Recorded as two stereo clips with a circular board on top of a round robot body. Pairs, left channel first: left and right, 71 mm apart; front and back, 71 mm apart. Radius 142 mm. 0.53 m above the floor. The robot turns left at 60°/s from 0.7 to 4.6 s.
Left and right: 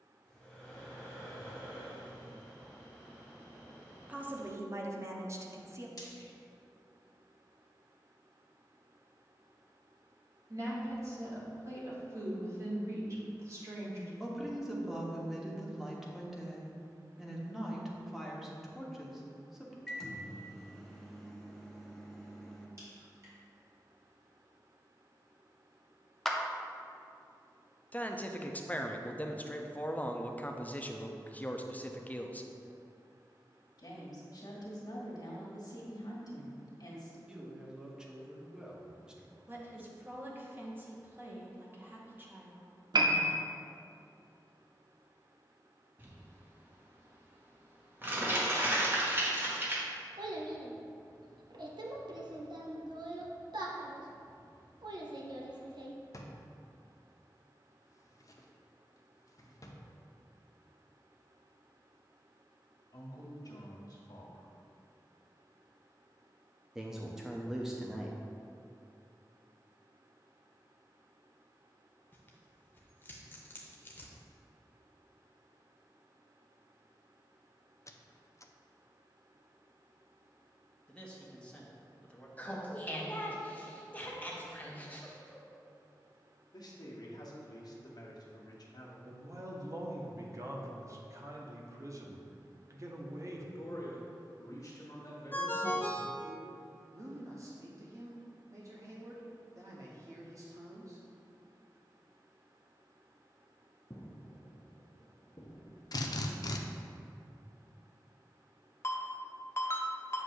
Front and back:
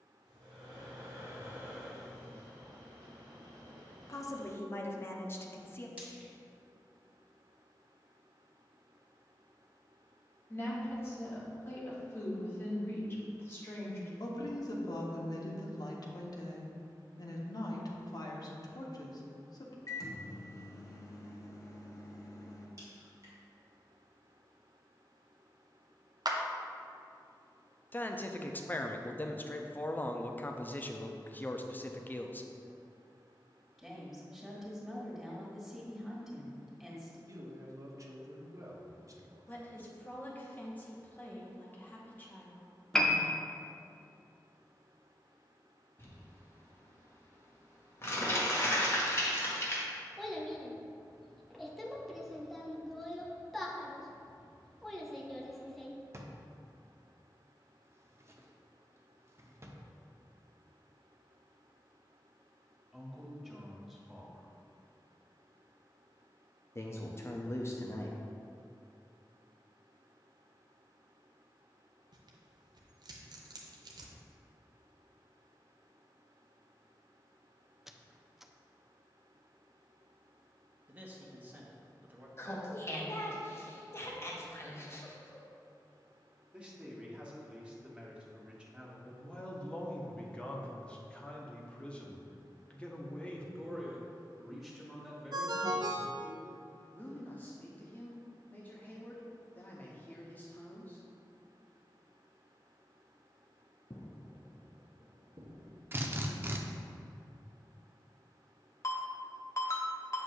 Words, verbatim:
Possibly he might have managed to conceal. Nap had set a plate of food within reach of the strangers. Openings above emitted the light by day, and at night fires and torches supplied. Scientific experiment will demonstrate before long what composition will cure specific ills. James shoved his mother down on the seat behind him and s- You have loved children well, Mister Bond. let his frolic fancy play like a happy child. Hola amigos, estamos presentando Los pájaros. Hola señor dieciséis. Uncle John's farm. Things will turn loose tonight. To this he consented, but the Oh yeah, Dad. Dad, that's funny. This theory has at least the merit of originality. And while longing to be gone from this kindly prison, to get away, Victoria reached him on that very night and could... Will you not speak to him, Major Hayward, that I may hear his tones?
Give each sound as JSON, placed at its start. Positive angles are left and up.
{"t": 0.2, "sound": "breathing", "azimuth_deg": 165, "distance_m": 1.7}
{"t": 4.1, "sound": "a woman speaking", "azimuth_deg": -20, "distance_m": 1.0}
{"t": 6.0, "sound": "frying", "azimuth_deg": 110, "distance_m": 1.8}
{"t": 10.5, "sound": "a woman speaking", "azimuth_deg": -55, "distance_m": 2.0}
{"t": 14.2, "sound": "a woman speaking", "azimuth_deg": -5, "distance_m": 1.4}
{"t": 19.9, "sound": "a microwave", "azimuth_deg": 5, "distance_m": 1.4}
{"t": 22.8, "sound": "a crack", "azimuth_deg": -135, "distance_m": 2.0}
{"t": 26.2, "sound": "a clap", "azimuth_deg": 175, "distance_m": 0.9}
{"t": 27.9, "sound": "a man speaking", "azimuth_deg": 40, "distance_m": 0.7}
{"t": 33.8, "sound": "a woman speaking", "azimuth_deg": 90, "distance_m": 1.9}
{"t": 37.3, "sound": "a man speaking", "azimuth_deg": -165, "distance_m": 1.3}
{"t": 39.5, "sound": "a woman speaking", "azimuth_deg": -50, "distance_m": 1.4}
{"t": 42.9, "sound": "a piano", "azimuth_deg": -80, "distance_m": 0.7}
{"t": 46.0, "sound": "crumpling", "azimuth_deg": -40, "distance_m": 1.9}
{"t": 50.2, "sound": "a child speaking", "azimuth_deg": -90, "distance_m": 1.1}
{"t": 56.1, "sound": "a drawer", "azimuth_deg": 130, "distance_m": 0.8}
{"t": 62.9, "sound": "a man speaking", "azimuth_deg": 95, "distance_m": 2.0}
{"t": 66.8, "sound": "a man speaking", "azimuth_deg": -10, "distance_m": 0.8}
{"t": 72.1, "sound": "tearing paper", "azimuth_deg": 155, "distance_m": 0.6}
{"t": 77.9, "sound": "a squeak", "azimuth_deg": 95, "distance_m": 0.6}
{"t": 80.9, "sound": "a man speaking", "azimuth_deg": 150, "distance_m": 1.3}
{"t": 82.4, "sound": "laughter", "azimuth_deg": 30, "distance_m": 1.6}
{"t": 86.5, "sound": "a man speaking", "azimuth_deg": 105, "distance_m": 1.3}
{"t": 89.0, "sound": "a man speaking", "azimuth_deg": -70, "distance_m": 1.3}
{"t": 93.5, "sound": "a man speaking", "azimuth_deg": 90, "distance_m": 2.0}
{"t": 95.3, "sound": "a ringtone", "azimuth_deg": 155, "distance_m": 0.6}
{"t": 96.9, "sound": "a man speaking", "azimuth_deg": -60, "distance_m": 1.1}
{"t": 103.9, "sound": "footsteps", "azimuth_deg": 40, "distance_m": 0.6}
{"t": 105.9, "sound": "a drill", "azimuth_deg": 120, "distance_m": 0.5}
{"t": 108.8, "sound": "a ringtone", "azimuth_deg": 40, "distance_m": 1.1}